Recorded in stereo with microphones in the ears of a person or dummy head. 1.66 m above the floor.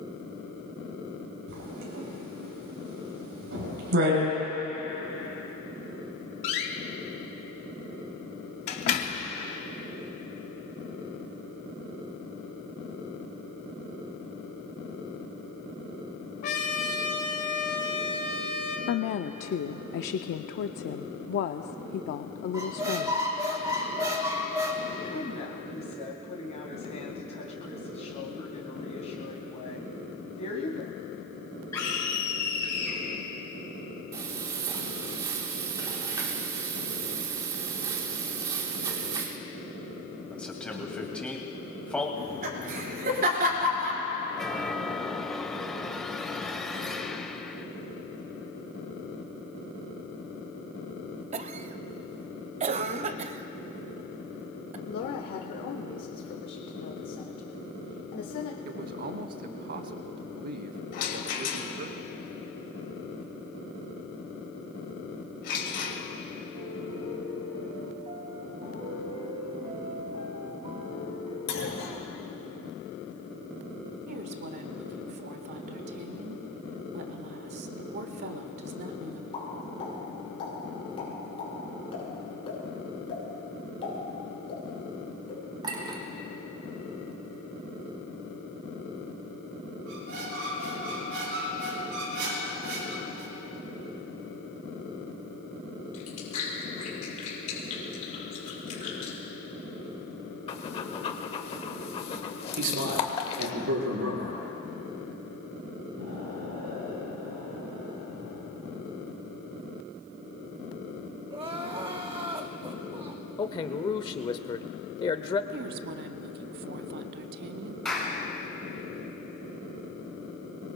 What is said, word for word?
Right. Her manner, too, as she came towards him, was, he thought, a little strange. Good now, he said, putting out his hand to touch Chris's shoulder in a reassuring way. Here you go. On September fifteenth, Fulton. It was almost impossible to believe that it was true. Here's what I'm looking for, thought D'Artagnan. But alas, the poor fellow does not know. He smiled and he heard her murmur. Oh, kangaroo, she whispered. They are dread. Here's what I'm looking for, thought D'Artagnan.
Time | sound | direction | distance
1.5 | writing | 60° right (ahead or behind) | 4.5 m
6.4 | a door slam | 50° left (ahead or behind) | 1.2 m
16.4 | a trumpet | 45° left (ahead or behind) | 1.8 m
18.9 | a woman speaking | 60° left (ahead or behind) | 0.5 m
22.5 | a squeak | 15° right (ahead or behind) | 1.4 m
25.1 | a woman speaking | 35° left (ahead or behind) | 1.9 m
31.7 | a scream | 25° left (ahead or behind) | 3.5 m
34.1 | frying | 20° right (ahead or behind) | 1.2 m
40.3 | a man speaking | 5° left (ahead or behind) | 2 m
42.2 | laughter | 50° right (ahead or behind) | 4.5 m
44.3 | a chime | 5° left (ahead or behind) | 0.9 m
51.3 | a cough | 40° right (ahead or behind) | 0.6 m
54.9 | a woman speaking | 55° left (ahead or behind) | 1.1 m
58.6 | a man speaking | 55° right (ahead or behind) | 1.0 m
60.9 | a rattle | 55° left (ahead or behind) | 3 m
66.5 | a piano | 30° right (ahead or behind) | 2.5 m
71.5 | a clunk | 75° left (ahead or behind) | 5 m
74.1 | a woman speaking | 55° right (ahead or behind) | 1.4 m
79.3 | a pop | 40° left (ahead or behind) | 6.5 m
85.6 | a clink | 25° right (ahead or behind) | 3 m
89.9 | a squeak | 60° right (ahead or behind) | 4 m
95.9 | chewing | 50° left (ahead or behind) | 5.5 m
100.5 | breathing | 35° left (ahead or behind) | 0.9 m
102.6 | a man speaking | 70° right (ahead or behind) | 4.5 m
106.0 | an explosion | 55° right (ahead or behind) | 7 m
111.3 | crying | 25° right (ahead or behind) | 1.0 m
113.4 | a man speaking | 30° left (ahead or behind) | 0.6 m
115.5 | a woman speaking | 60° right (ahead or behind) | 0.7 m
117.8 | a clap | 5° left (ahead or behind) | 4.5 m